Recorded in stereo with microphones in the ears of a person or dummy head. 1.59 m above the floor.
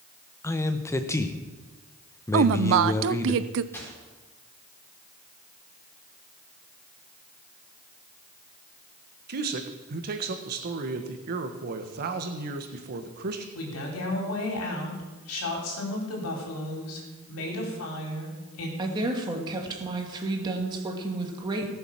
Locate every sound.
0.4 s a man speaking: 15° left (ahead or behind), 1.0 m
2.3 s a woman speaking: 65° right (ahead or behind), 0.6 m
3.7 s a gunshot: 15° left (ahead or behind), 4 m
9.3 s a man speaking: 50° right (ahead or behind), 1.4 m
13.6 s a woman speaking: 80° left, 4 m
18.8 s a woman speaking: 20° right (ahead or behind), 2.5 m